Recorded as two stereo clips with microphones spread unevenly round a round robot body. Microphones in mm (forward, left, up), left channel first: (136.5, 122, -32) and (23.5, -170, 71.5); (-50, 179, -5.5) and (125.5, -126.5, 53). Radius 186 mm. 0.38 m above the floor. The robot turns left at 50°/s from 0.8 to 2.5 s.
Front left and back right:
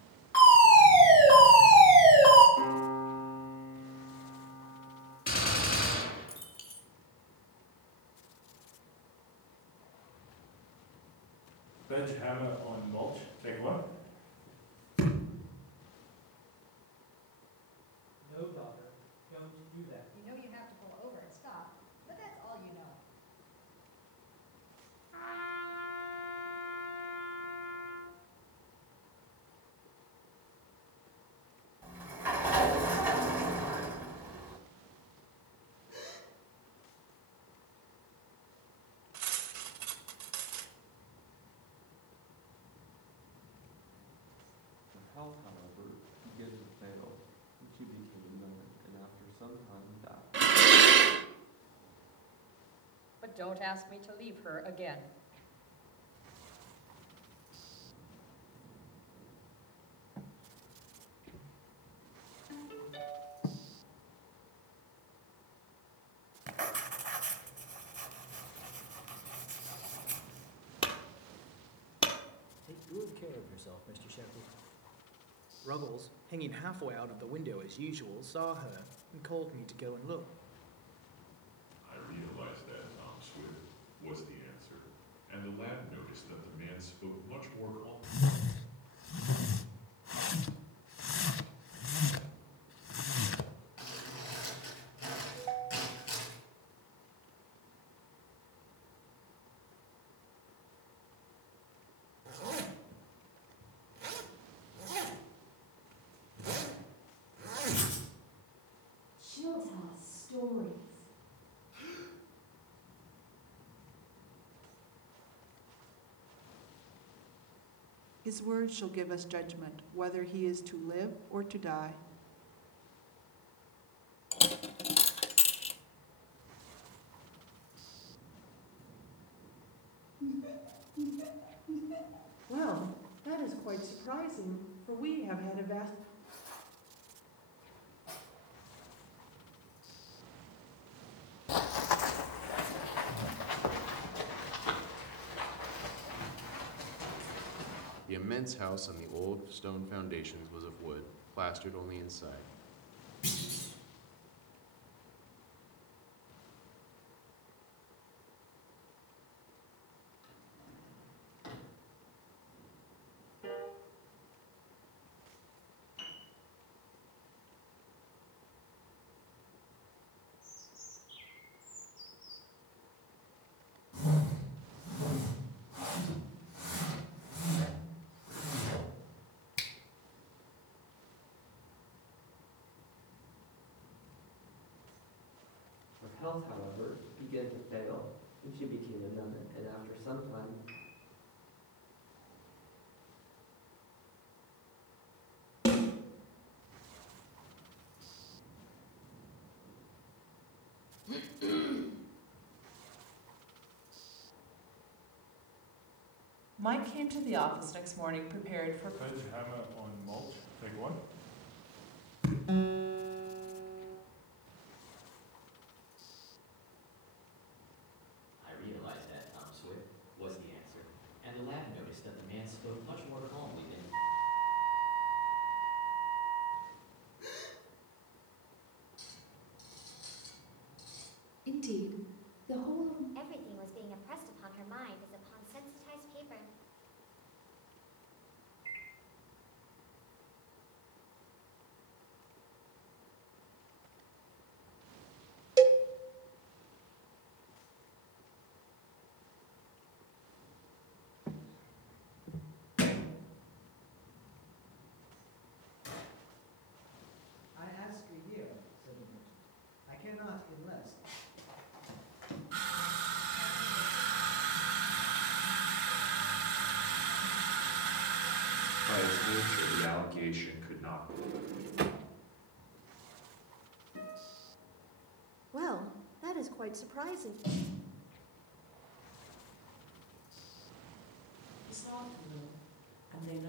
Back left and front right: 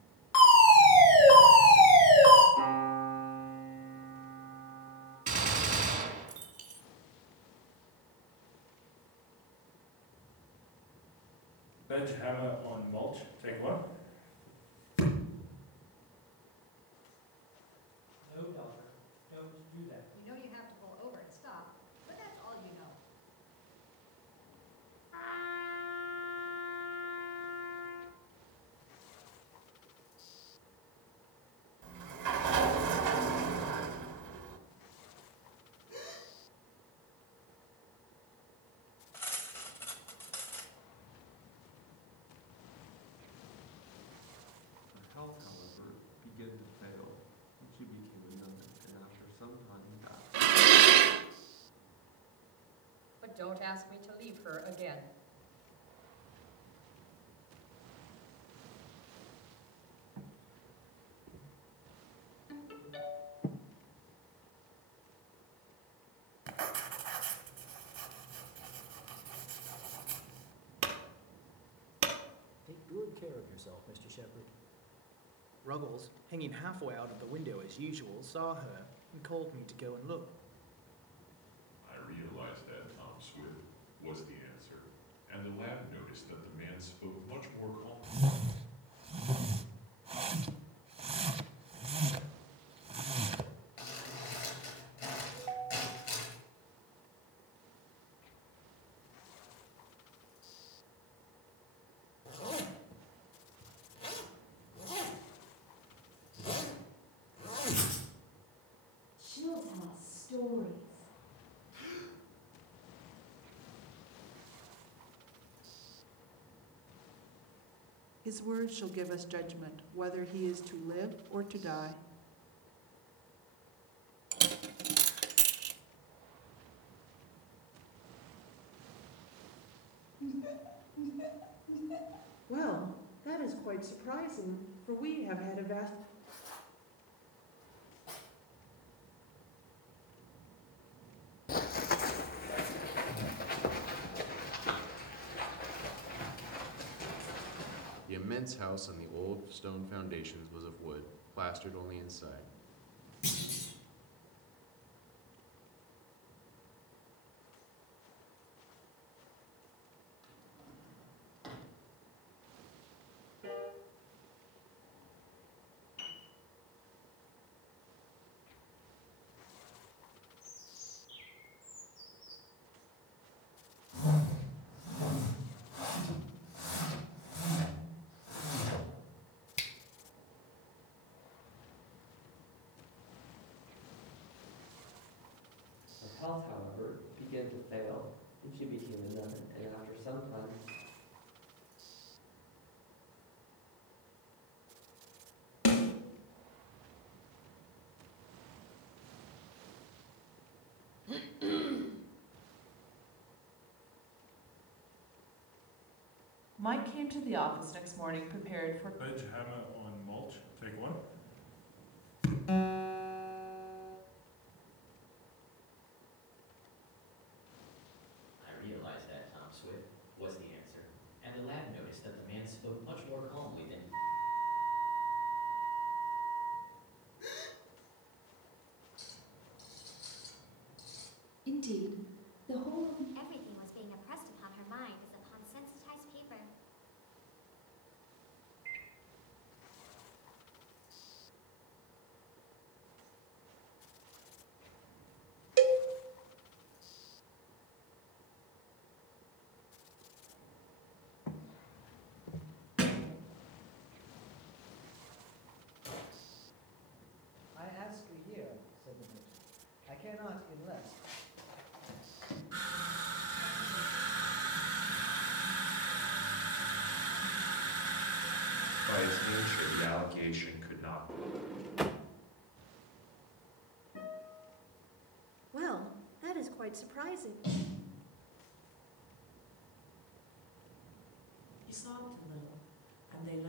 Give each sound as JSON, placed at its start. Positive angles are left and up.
{"t": 0.3, "sound": "a fire alarm", "azimuth_deg": 145, "distance_m": 6.5}
{"t": 2.6, "sound": "a piano", "azimuth_deg": 75, "distance_m": 6.5}
{"t": 5.3, "sound": "a gunshot", "azimuth_deg": 10, "distance_m": 2.5}
{"t": 11.9, "sound": "hammering", "azimuth_deg": 115, "distance_m": 4.5}
{"t": 18.2, "sound": "a woman speaking", "azimuth_deg": 100, "distance_m": 8.0}
{"t": 20.1, "sound": "a woman speaking", "azimuth_deg": 100, "distance_m": 1.8}
{"t": 25.1, "sound": "a trumpet", "azimuth_deg": 120, "distance_m": 1.9}
{"t": 31.8, "sound": "a sliding door", "azimuth_deg": -20, "distance_m": 1.7}
{"t": 35.9, "sound": "a gasp", "azimuth_deg": 85, "distance_m": 9.0}
{"t": 39.1, "sound": "cutlery clinking", "azimuth_deg": -160, "distance_m": 1.0}
{"t": 44.9, "sound": "a man speaking", "azimuth_deg": 165, "distance_m": 2.5}
{"t": 50.3, "sound": "dishes clattering", "azimuth_deg": -50, "distance_m": 1.0}
{"t": 53.2, "sound": "a woman speaking", "azimuth_deg": -10, "distance_m": 2.0}
{"t": 60.2, "sound": "footsteps", "azimuth_deg": -20, "distance_m": 1.9}
{"t": 62.5, "sound": "a ringtone", "azimuth_deg": 70, "distance_m": 4.0}
{"t": 66.5, "sound": "writing", "azimuth_deg": -35, "distance_m": 1.6}
{"t": 70.8, "sound": "a clunk", "azimuth_deg": -10, "distance_m": 1.8}
{"t": 72.7, "sound": "a man speaking", "azimuth_deg": 30, "distance_m": 1.7}
{"t": 75.6, "sound": "a man speaking", "azimuth_deg": -60, "distance_m": 0.8}
{"t": 81.8, "sound": "a man speaking", "azimuth_deg": 105, "distance_m": 6.0}
{"t": 88.0, "sound": "a whoosh", "azimuth_deg": 15, "distance_m": 0.6}
{"t": 93.8, "sound": "crumpling", "azimuth_deg": 120, "distance_m": 6.5}
{"t": 95.3, "sound": "a ringtone", "azimuth_deg": -140, "distance_m": 1.9}
{"t": 102.2, "sound": "a zipper", "azimuth_deg": 180, "distance_m": 1.6}
{"t": 107.7, "sound": "writing", "azimuth_deg": 55, "distance_m": 7.0}
{"t": 109.2, "sound": "a woman speaking", "azimuth_deg": 70, "distance_m": 3.5}
{"t": 111.7, "sound": "a gasp", "azimuth_deg": 125, "distance_m": 3.0}
{"t": 118.2, "sound": "a woman speaking", "azimuth_deg": -95, "distance_m": 1.0}
{"t": 124.3, "sound": "a dropped coin", "azimuth_deg": -15, "distance_m": 0.5}
{"t": 130.2, "sound": "laughter", "azimuth_deg": 130, "distance_m": 3.0}
{"t": 132.5, "sound": "a woman speaking", "azimuth_deg": 85, "distance_m": 1.2}
{"t": 136.0, "sound": "cutlery clinking", "azimuth_deg": 95, "distance_m": 8.5}
{"t": 141.5, "sound": "running footsteps", "azimuth_deg": 50, "distance_m": 0.5}
{"t": 148.1, "sound": "a man speaking", "azimuth_deg": -95, "distance_m": 1.0}
{"t": 153.2, "sound": "a clunk", "azimuth_deg": 80, "distance_m": 8.5}
{"t": 160.2, "sound": "a drawer", "azimuth_deg": 30, "distance_m": 4.5}
{"t": 163.4, "sound": "a piano", "azimuth_deg": 0, "distance_m": 5.0}
{"t": 166.0, "sound": "a piano", "azimuth_deg": 80, "distance_m": 4.0}
{"t": 170.4, "sound": "a bird", "azimuth_deg": 110, "distance_m": 7.0}
{"t": 173.9, "sound": "a whoosh", "azimuth_deg": 105, "distance_m": 7.0}
{"t": 179.6, "sound": "a finger snap", "azimuth_deg": 65, "distance_m": 1.3}
{"t": 186.0, "sound": "a man speaking", "azimuth_deg": 105, "distance_m": 9.0}
{"t": 190.7, "sound": "a piano", "azimuth_deg": 35, "distance_m": 5.5}
{"t": 195.7, "sound": "a snare drum", "azimuth_deg": 150, "distance_m": 2.5}
{"t": 201.1, "sound": "throat clearing", "azimuth_deg": 25, "distance_m": 2.5}
{"t": 206.6, "sound": "a woman speaking", "azimuth_deg": -150, "distance_m": 2.5}
{"t": 209.0, "sound": "hammering", "azimuth_deg": 165, "distance_m": 2.0}
{"t": 212.5, "sound": "a guitar", "azimuth_deg": 170, "distance_m": 1.9}
{"t": 218.4, "sound": "a man speaking", "azimuth_deg": 105, "distance_m": 8.0}
{"t": 223.9, "sound": "a flute", "azimuth_deg": -105, "distance_m": 1.5}
{"t": 227.2, "sound": "a gasp", "azimuth_deg": 95, "distance_m": 2.5}
{"t": 229.0, "sound": "a clink", "azimuth_deg": 115, "distance_m": 8.0}
{"t": 231.5, "sound": "a woman speaking", "azimuth_deg": 45, "distance_m": 6.0}
{"t": 233.2, "sound": "a woman speaking", "azimuth_deg": 145, "distance_m": 2.0}
{"t": 238.7, "sound": "a microwave", "azimuth_deg": -5, "distance_m": 3.0}
{"t": 245.6, "sound": "a cowbell", "azimuth_deg": -25, "distance_m": 1.3}
{"t": 251.3, "sound": "footsteps", "azimuth_deg": 160, "distance_m": 1.5}
{"t": 252.8, "sound": "a thud", "azimuth_deg": 30, "distance_m": 2.5}
{"t": 255.8, "sound": "a gunshot", "azimuth_deg": 60, "distance_m": 1.7}
{"t": 257.6, "sound": "a man speaking", "azimuth_deg": 35, "distance_m": 2.0}
{"t": 261.0, "sound": "running footsteps", "azimuth_deg": 110, "distance_m": 4.5}
{"t": 262.5, "sound": "crushing", "azimuth_deg": -140, "distance_m": 2.0}
{"t": 268.9, "sound": "a man speaking", "azimuth_deg": 120, "distance_m": 4.5}
{"t": 271.1, "sound": "a sliding door", "azimuth_deg": -170, "distance_m": 0.6}
{"t": 273.9, "sound": "a guitar", "azimuth_deg": 85, "distance_m": 4.0}
{"t": 275.5, "sound": "a woman speaking", "azimuth_deg": -10, "distance_m": 1.2}
{"t": 277.4, "sound": "a snare drum", "azimuth_deg": 60, "distance_m": 8.0}
{"t": 281.7, "sound": "a woman speaking", "azimuth_deg": 85, "distance_m": 5.0}